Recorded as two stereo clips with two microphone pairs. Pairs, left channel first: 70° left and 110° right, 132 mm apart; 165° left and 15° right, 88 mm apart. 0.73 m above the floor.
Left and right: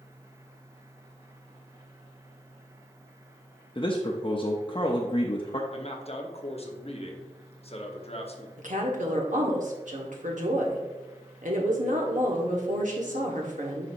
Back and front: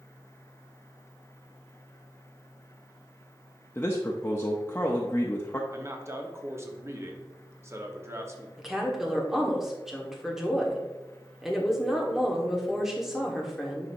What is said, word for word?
To this proposal, Carl agreed with Hart. I mapped out a course of reading, set up a draft. The caterpillar almost jumped for joy, and it was not long before she saw her friend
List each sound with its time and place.
3.8 s a man speaking: 105° left, 0.7 m
5.7 s a man speaking: 40° left, 1.1 m
8.6 s a woman speaking: 100° right, 1.5 m